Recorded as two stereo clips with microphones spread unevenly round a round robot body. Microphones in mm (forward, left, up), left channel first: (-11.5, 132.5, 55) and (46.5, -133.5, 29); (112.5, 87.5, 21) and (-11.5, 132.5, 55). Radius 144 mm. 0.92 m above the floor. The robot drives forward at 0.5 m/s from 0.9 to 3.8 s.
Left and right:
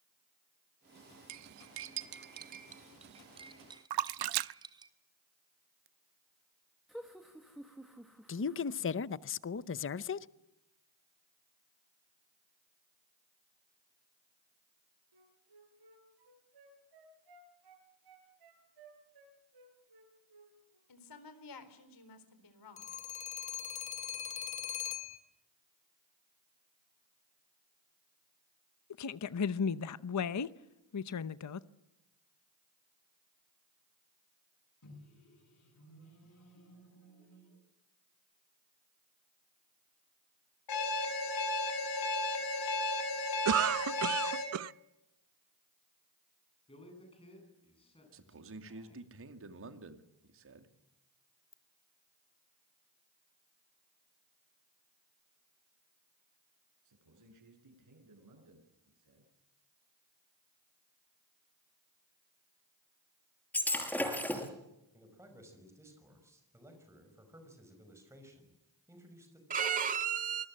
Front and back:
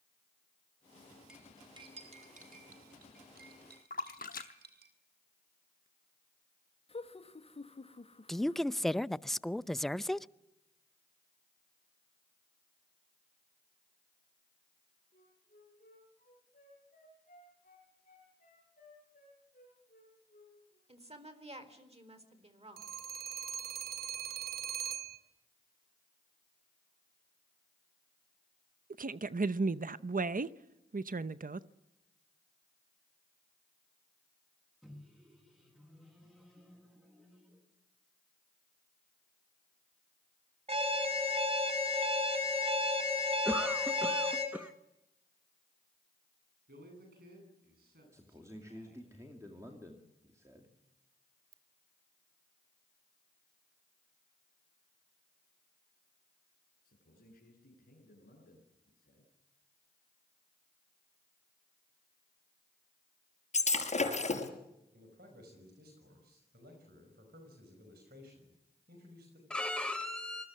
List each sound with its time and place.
1.3 s cutlery clinking: 110° right, 0.8 m; by 4.9 s 155° right, 1.7 m
3.9 s a splash: 85° right, 0.6 m
6.9 s laughter: 10° left, 1.9 m
8.3 s a woman speaking: 60° left, 0.8 m
15.1 s a flute: 80° right, 8 m
20.9 s a woman speaking: 115° left, 4 m
22.8 s a phone ringing: 170° left, 1.4 m
28.9 s a woman speaking: 130° left, 0.7 m
34.8 s a microwave: 75° left, 9 m
40.7 s an alarm: 115° left, 6 m
43.5 s a cough: 110° right, 0.7 m
46.7 s a man speaking: 175° left, 9 m
48.1 s a man speaking: 120° right, 2.5 m
51.5 s a ringtone: straight behind, 1.4 m
56.9 s a man speaking: 55° right, 9.5 m
63.5 s breaking glass: 20° left, 6 m
64.9 s a man speaking: 160° right, 5.5 m
69.5 s a violin: 130° right, 0.7 m